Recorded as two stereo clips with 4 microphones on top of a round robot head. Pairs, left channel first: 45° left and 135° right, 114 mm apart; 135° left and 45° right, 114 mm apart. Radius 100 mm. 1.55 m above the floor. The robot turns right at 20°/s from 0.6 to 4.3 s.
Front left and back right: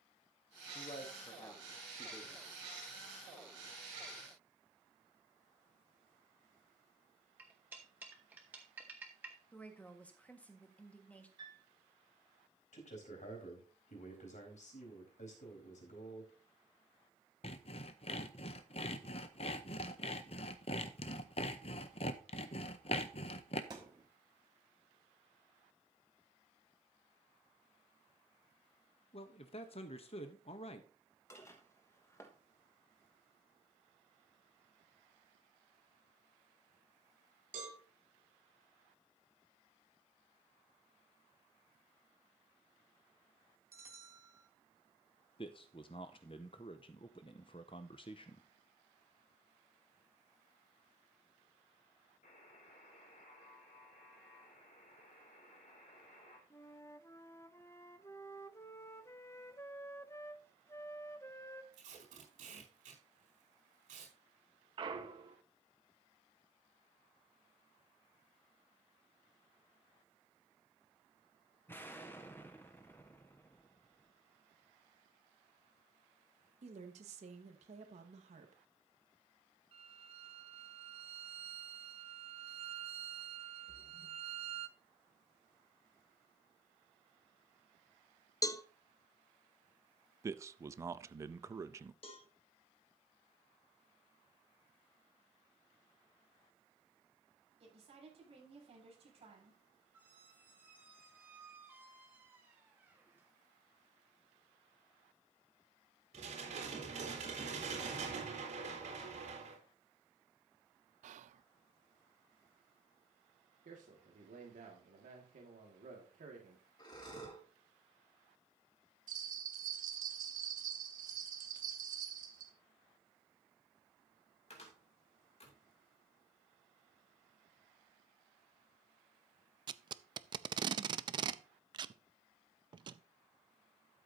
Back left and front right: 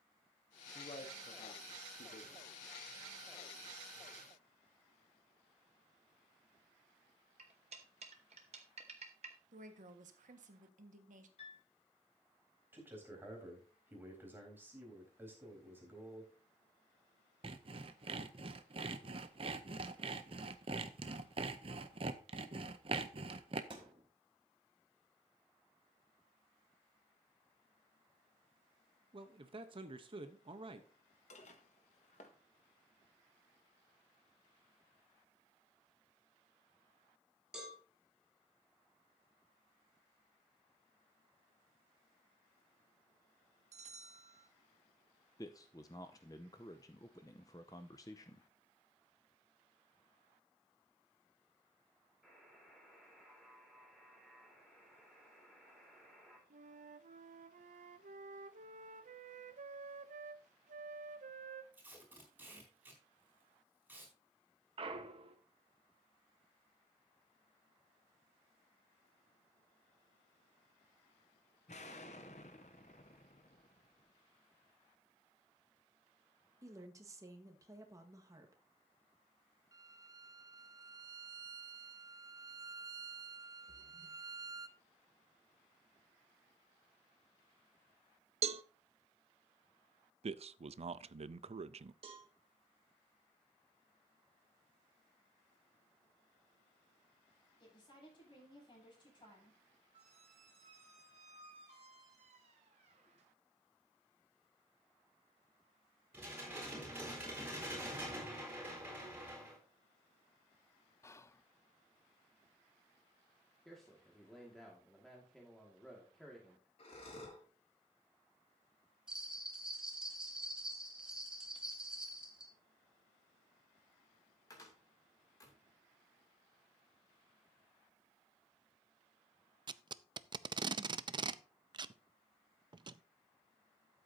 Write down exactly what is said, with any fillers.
Duas palavras. The white girl was crimson with indignation. Chichester, however, he waved his arms seaward as though it was a goal. Well, if that's understood, all right. This was not an encouraging opening for a conversation. He learned to sing and play upon the harp. This was not an encouraging. It decided to bring the offenders to trial. Scarcely had he lain down when a man came along the road, carrying him.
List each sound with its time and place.
0.8 s a man speaking: 85° left, 1.3 m; by 2.4 s 120° left, 1.3 m
7.4 s cutlery clinking: 65° right, 1.0 m
9.5 s a woman speaking: 35° right, 1.5 m
11.4 s a piano: 175° left, 7.5 m
12.7 s a man speaking: 30° left, 4 m
17.4 s sawing: straight ahead, 0.6 m
23.7 s a thud: 85° right, 1.3 m
29.1 s a man speaking: 5° left, 0.8 m
31.3 s dishes clattering: 110° left, 1.3 m
37.5 s a cowbell: 130° right, 6.5 m
43.7 s a bell: 70° right, 1.5 m
45.4 s a man speaking: 80° left, 0.5 m
52.2 s a buzzer: 50° left, 3.5 m
56.5 s a flute: 25° right, 0.5 m
61.7 s tape being pulled: 120° right, 5 m
64.8 s a clunk: 85° right, 1.1 m
71.7 s an explosion: 110° left, 0.6 m
76.6 s a woman speaking: 105° right, 1.4 m
79.7 s a violin: 105° right, 0.8 m
83.7 s a splash: 160° left, 1.7 m
88.4 s a cowbell: 15° right, 0.6 m
90.2 s a man speaking: 70° right, 0.5 m
92.0 s a cowbell: straight ahead, 1.7 m
97.6 s a woman speaking: 175° right, 8 m
99.9 s a squeak: 65° right, 1.1 m
106.1 s dishes clattering: 115° right, 4 m
111.0 s whispering: 155° right, 0.5 m
113.7 s a man speaking: 135° right, 2.0 m
116.8 s breathing: 95° left, 2.5 m
119.1 s a bell: 125° right, 2.0 m
124.5 s a cupboard door: 75° left, 2.5 m
129.7 s tape being pulled: 90° right, 0.5 m